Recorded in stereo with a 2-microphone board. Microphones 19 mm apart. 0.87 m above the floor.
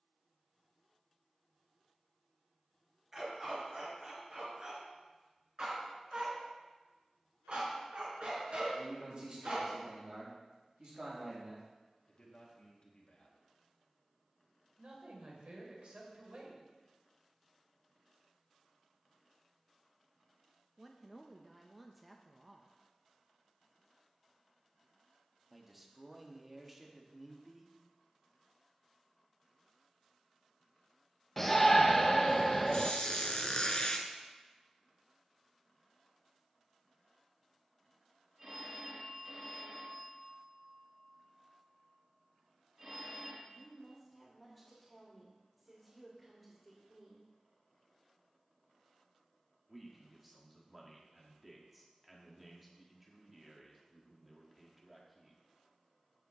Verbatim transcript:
Ayun si Sky si Rengar. He's gone right now. It did not mean to be bad. Nothing I feared except to wait. One can only die once after all. By destroying the airship if need be? You must have much to tell me, since you have come to seek me. We can give sums of money and dates, and the names of the intermediaries through whom they were paid to Rakeen.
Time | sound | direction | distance
3.1 | a dog barking | 20° right (ahead or behind) | 3.5 m
8.7 | a man speaking | 50° right (ahead or behind) | 4 m
12.1 | a man speaking | 60° left (ahead or behind) | 1.9 m
14.8 | a man speaking | 70° right (ahead or behind) | 3 m
20.8 | a woman speaking | 5° right (ahead or behind) | 0.7 m
25.5 | a man speaking | 15° right (ahead or behind) | 1.4 m
31.4 | a shout | 15° left (ahead or behind) | 0.5 m
32.7 | a squeak | 45° left (ahead or behind) | 1.0 m
38.4 | a phone ringing | 30° right (ahead or behind) | 4.5 m
43.4 | a woman speaking | centre (ahead or behind) | 2.5 m
49.7 | a man speaking | 10° right (ahead or behind) | 1.5 m